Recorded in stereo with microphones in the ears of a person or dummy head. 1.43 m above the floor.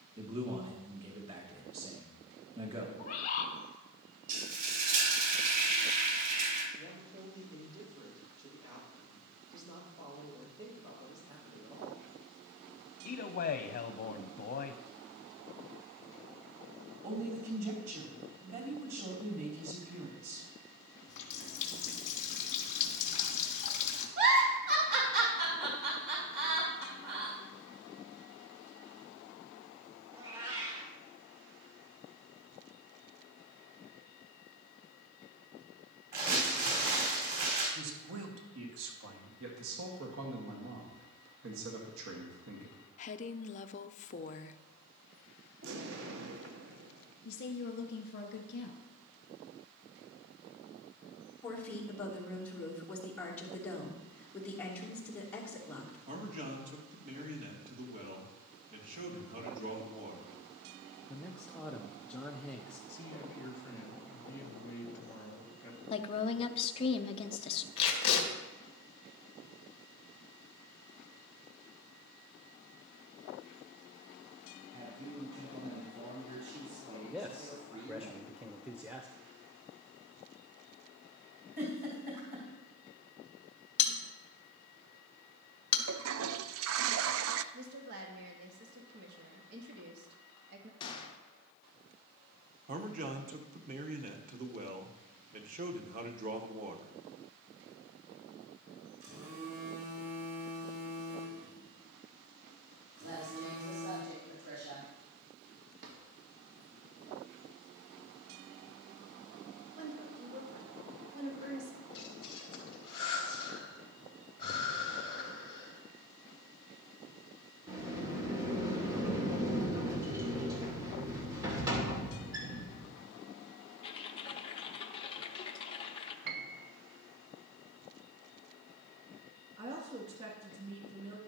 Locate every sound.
0.2 s a man speaking: 35° right (ahead or behind), 2.5 m
3.0 s a bird: 50° left (ahead or behind), 1.7 m
4.3 s frying: 45° right (ahead or behind), 3 m
6.8 s a man speaking: 20° right (ahead or behind), 6 m
13.1 s a man speaking: 45° left (ahead or behind), 0.6 m
17.0 s a woman speaking: 45° right (ahead or behind), 3 m
21.1 s a running tap: 45° left (ahead or behind), 2 m
24.2 s a giggle: 50° right (ahead or behind), 2.5 m
30.1 s a cat meowing: 25° right (ahead or behind), 1.9 m
36.1 s crumpling: 50° right (ahead or behind), 5 m
37.8 s a man speaking: 85° right, 2.5 m
39.4 s a man speaking: 80° right, 1.6 m
43.0 s a woman speaking: 45° left (ahead or behind), 0.5 m
45.6 s an explosion: 65° right (ahead or behind), 1.1 m
47.2 s a woman speaking: 65° left (ahead or behind), 1.6 m
51.4 s a woman speaking: 15° left (ahead or behind), 3 m
56.1 s a man speaking: 40° right (ahead or behind), 3 m
61.1 s a man speaking: 10° left (ahead or behind), 0.6 m
62.9 s a man speaking: 15° left (ahead or behind), 2 m
65.9 s a woman speaking: 35° left (ahead or behind), 0.7 m
67.8 s tape being pulled: 35° left (ahead or behind), 2 m
74.7 s a man speaking: 40° right (ahead or behind), 4 m
77.1 s a man speaking: 5° right (ahead or behind), 0.6 m
81.6 s a giggle: 45° right (ahead or behind), 3.5 m
83.8 s a bell: 40° left (ahead or behind), 1.5 m
85.9 s a toilet flushing: 80° right, 0.5 m
87.5 s a woman speaking: 60° right (ahead or behind), 1.8 m
90.8 s a gunshot: 30° left (ahead or behind), 1.4 m
92.7 s a man speaking: 45° right (ahead or behind), 1.1 m
99.0 s a phone buzzing: 55° right (ahead or behind), 4 m
103.0 s a woman speaking: 80° right, 3.5 m
105.8 s a drawer: 65° right (ahead or behind), 1.6 m
109.8 s a woman speaking: 45° right (ahead or behind), 5 m
111.9 s breathing: 35° left (ahead or behind), 4 m
117.7 s a sliding door: 15° right (ahead or behind), 2.5 m
123.8 s typing on a keyboard: 30° left (ahead or behind), 1.0 m
126.2 s a piano: 55° right (ahead or behind), 0.8 m
129.6 s a woman speaking: 35° right (ahead or behind), 2.5 m